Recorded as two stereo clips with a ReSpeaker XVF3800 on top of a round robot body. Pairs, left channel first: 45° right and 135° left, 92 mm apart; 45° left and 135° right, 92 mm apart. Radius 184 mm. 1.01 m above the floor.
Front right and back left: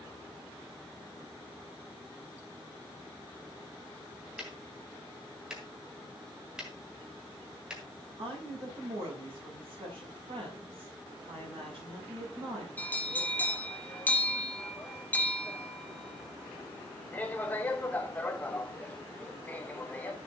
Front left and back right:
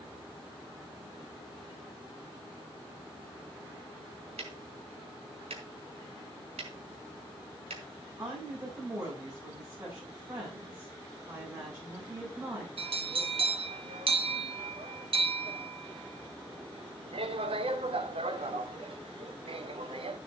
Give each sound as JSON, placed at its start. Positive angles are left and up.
{"t": 4.4, "sound": "ticking", "azimuth_deg": -140, "distance_m": 1.4}
{"t": 8.2, "sound": "a woman speaking", "azimuth_deg": 175, "distance_m": 8.5}
{"t": 12.8, "sound": "a bell", "azimuth_deg": -120, "distance_m": 1.1}